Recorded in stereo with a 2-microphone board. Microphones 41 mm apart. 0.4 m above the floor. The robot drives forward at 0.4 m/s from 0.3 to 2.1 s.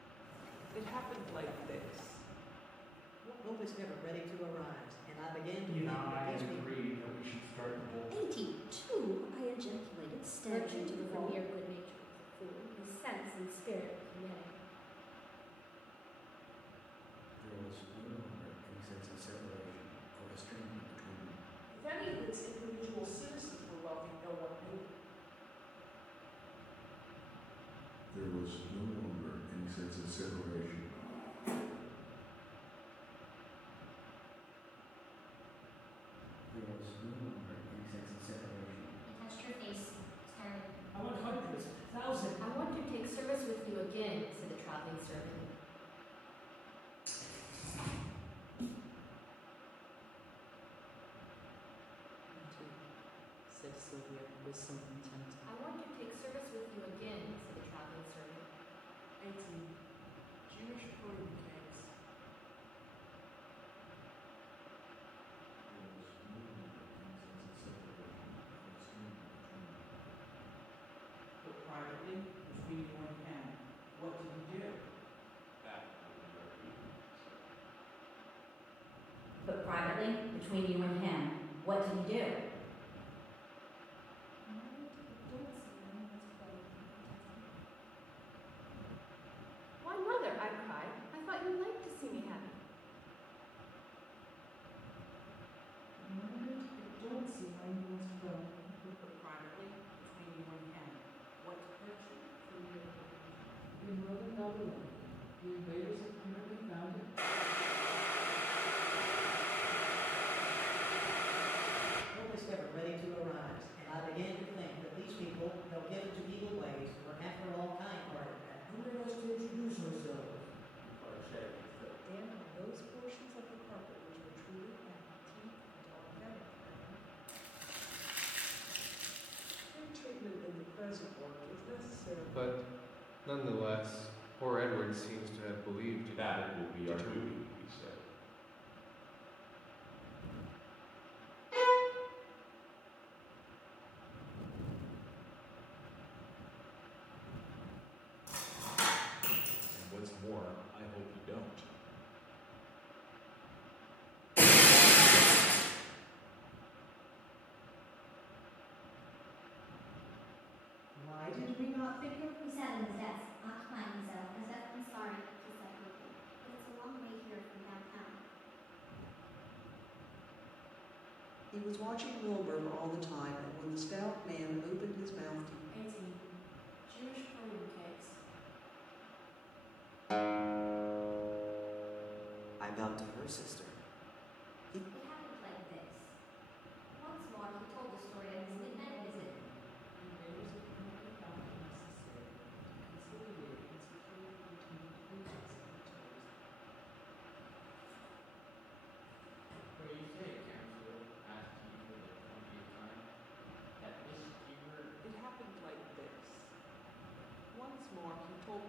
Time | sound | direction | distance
0.7 | a woman speaking | 25° left (ahead or behind) | 1.0 m
3.4 | a man speaking | 15° left (ahead or behind) | 1.1 m
5.7 | a man speaking | 45° left (ahead or behind) | 2.5 m
8.1 | a woman speaking | 15° right (ahead or behind) | 0.9 m
10.5 | a woman speaking | 45° left (ahead or behind) | 1.1 m
17.4 | a man speaking | 5° left (ahead or behind) | 1.9 m
21.7 | a woman speaking | 30° right (ahead or behind) | 2.5 m
28.1 | a man speaking | 70° left (ahead or behind) | 2.5 m
30.9 | a drawer | 80° left | 0.9 m
36.5 | a man speaking | 50° left (ahead or behind) | 3 m
39.1 | a woman speaking | 45° left (ahead or behind) | 3.5 m
40.9 | a man speaking | 75° left (ahead or behind) | 3 m
42.4 | a woman speaking | 50° left (ahead or behind) | 1.6 m
47.1 | tearing paper | 55° left (ahead or behind) | 3 m
48.6 | a snare drum | 60° right (ahead or behind) | 0.5 m
52.3 | a woman speaking | 25° right (ahead or behind) | 1.0 m
55.5 | a woman speaking | 45° left (ahead or behind) | 1.5 m
59.2 | a woman speaking | 45° right (ahead or behind) | 1.5 m
65.7 | a man speaking | 70° left (ahead or behind) | 4 m
71.4 | a woman speaking | 50° right (ahead or behind) | 2.5 m
75.6 | a man speaking | 15° right (ahead or behind) | 2.5 m
79.5 | a woman speaking | 20° right (ahead or behind) | 1.5 m
84.4 | a woman speaking | 55° left (ahead or behind) | 3 m
89.8 | a woman speaking | 35° right (ahead or behind) | 1.1 m
96.0 | a woman speaking | 65° left (ahead or behind) | 3.5 m
99.0 | a woman speaking | 45° right (ahead or behind) | 1.3 m
101.8 | a woman speaking | 50° left (ahead or behind) | 2 m
103.8 | a woman speaking | 65° left (ahead or behind) | 4 m
107.2 | boiling | 70° left (ahead or behind) | 0.6 m
112.1 | a man speaking | 25° left (ahead or behind) | 3 m
118.7 | a man speaking | 65° left (ahead or behind) | 3 m
122.0 | a woman speaking | 20° right (ahead or behind) | 1.4 m
127.3 | crumpling | 40° right (ahead or behind) | 0.8 m
129.7 | a woman speaking | 15° left (ahead or behind) | 1.7 m
132.3 | a man speaking | 15° left (ahead or behind) | 0.9 m
136.2 | a man speaking | 30° left (ahead or behind) | 1.7 m
141.5 | a violin | 30° left (ahead or behind) | 0.5 m
148.3 | a dropped coin | 85° left | 1.8 m
149.7 | a man speaking | 15° right (ahead or behind) | 1.2 m
154.4 | breaking glass | 55° left (ahead or behind) | 0.9 m
160.9 | a woman speaking | 35° left (ahead or behind) | 3.5 m
162.4 | a woman speaking | 20° right (ahead or behind) | 2 m
164.7 | a woman speaking | 50° right (ahead or behind) | 2.5 m
171.5 | a woman speaking | 20° left (ahead or behind) | 1.1 m
175.7 | a woman speaking | 55° left (ahead or behind) | 3 m
180.1 | a guitar | 20° left (ahead or behind) | 0.5 m
182.6 | a man speaking | 15° left (ahead or behind) | 0.7 m
184.9 | a woman speaking | 10° right (ahead or behind) | 3.5 m
188.3 | a woman speaking | 35° left (ahead or behind) | 2.5 m
195.2 | a drawer | 75° left (ahead or behind) | 3 m
199.8 | a man speaking | 55° left (ahead or behind) | 2.5 m
205.0 | a woman speaking | 20° right (ahead or behind) | 0.8 m